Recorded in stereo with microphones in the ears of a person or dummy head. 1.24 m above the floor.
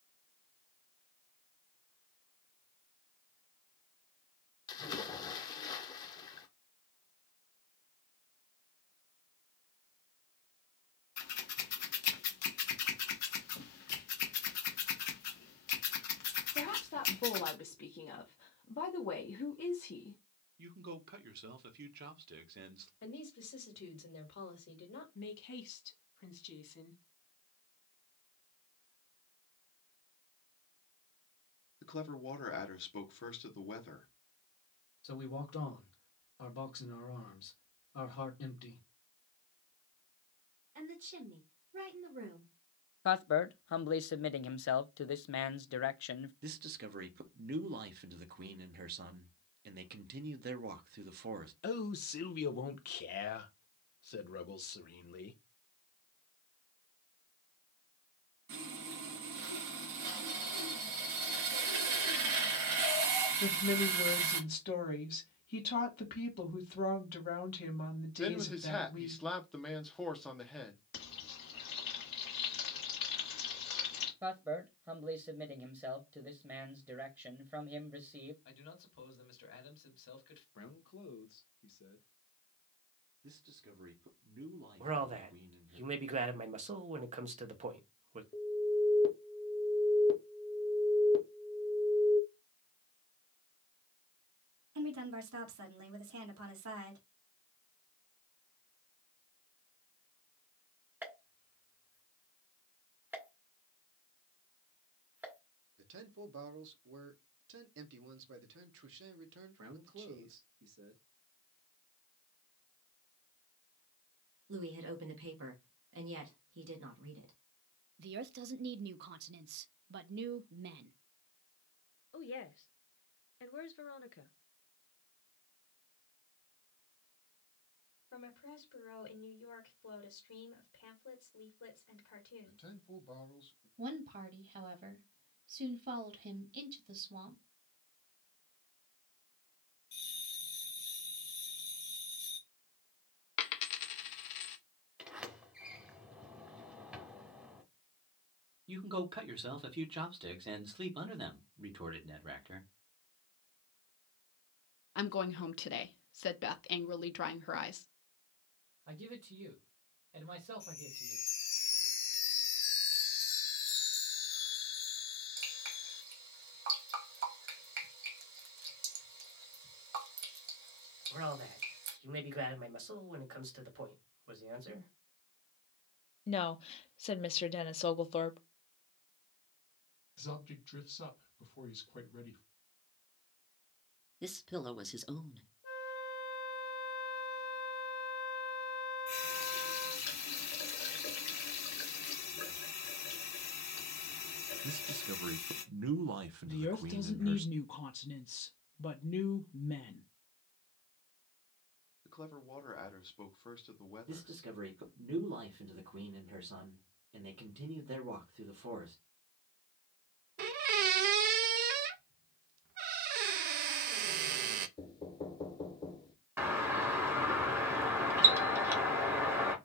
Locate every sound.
4.7 s a splash: 20° left (ahead or behind), 0.8 m
11.2 s scissors: 45° left (ahead or behind), 1.0 m
16.6 s a woman speaking: 40° left (ahead or behind), 0.9 m
20.6 s a man speaking: 55° right (ahead or behind), 0.9 m
23.0 s a woman speaking: 65° left (ahead or behind), 2 m
25.1 s a woman speaking: 60° left (ahead or behind), 1.5 m
31.8 s a man speaking: 60° left (ahead or behind), 1.2 m
35.0 s a man speaking: 75° left (ahead or behind), 1.5 m
40.8 s a woman speaking: 60° right (ahead or behind), 1.7 m
43.0 s a man speaking: 70° left (ahead or behind), 0.5 m
46.4 s a man speaking: 50° right (ahead or behind), 0.8 m
51.6 s a man speaking: 50° left (ahead or behind), 0.6 m
58.5 s sawing: 50° right (ahead or behind), 1.6 m
63.4 s a woman speaking: 50° left (ahead or behind), 1.9 m
68.2 s a man speaking: 5° left (ahead or behind), 0.9 m
70.9 s frying: 50° left (ahead or behind), 2.0 m
74.2 s a man speaking: 15° right (ahead or behind), 0.9 m
78.5 s a man speaking: 70° left (ahead or behind), 1.9 m
80.5 s a man speaking: 70° left (ahead or behind), 1.1 m
83.2 s a man speaking: 50° right (ahead or behind), 1.0 m
84.8 s a man speaking: 35° right (ahead or behind), 0.8 m
88.3 s an alarm: 25° left (ahead or behind), 0.8 m
94.8 s a woman speaking: 70° right (ahead or behind), 1.7 m
101.0 s a pop: 10° right (ahead or behind), 1.2 m
105.8 s a man speaking: 70° right (ahead or behind), 1.1 m
109.6 s a man speaking: 75° right (ahead or behind), 1.5 m
114.5 s a woman speaking: 60° right (ahead or behind), 1.4 m
118.0 s a woman speaking: 55° right (ahead or behind), 0.6 m
122.1 s a woman speaking: 60° left (ahead or behind), 0.7 m
128.1 s a woman speaking: 85° left, 1.8 m
132.5 s a man speaking: 30° left (ahead or behind), 1.5 m
133.8 s a woman speaking: 50° right (ahead or behind), 1.3 m
139.9 s a bell: 50° left (ahead or behind), 1.6 m
143.4 s a dropped coin: 35° left (ahead or behind), 0.6 m
145.0 s a sliding door: 10° right (ahead or behind), 1.3 m
148.7 s a man speaking: 25° right (ahead or behind), 1.0 m
154.9 s a woman speaking: 65° left (ahead or behind), 0.7 m
158.9 s a man speaking: 45° right (ahead or behind), 1.5 m
160.6 s a chime: 55° left (ahead or behind), 2.5 m
165.4 s dripping: 55° right (ahead or behind), 1.8 m
171.1 s a man speaking: 65° right (ahead or behind), 2 m
176.3 s a woman speaking: 30° left (ahead or behind), 0.6 m
180.2 s a man speaking: 55° left (ahead or behind), 2 m
184.2 s a woman speaking: centre (ahead or behind), 0.7 m
185.6 s a flute: 55° left (ahead or behind), 0.7 m
189.1 s a running tap: 55° left (ahead or behind), 2.5 m
194.6 s a man speaking: 70° right (ahead or behind), 0.5 m
196.5 s a woman speaking: 40° left (ahead or behind), 0.5 m
202.1 s a man speaking: 25° left (ahead or behind), 0.9 m
204.1 s a man speaking: 55° right (ahead or behind), 1.4 m
210.4 s a squeak: 50° right (ahead or behind), 0.6 m
214.8 s knocking: 25° left (ahead or behind), 0.8 m
216.4 s a doorbell: 10° right (ahead or behind), 1.2 m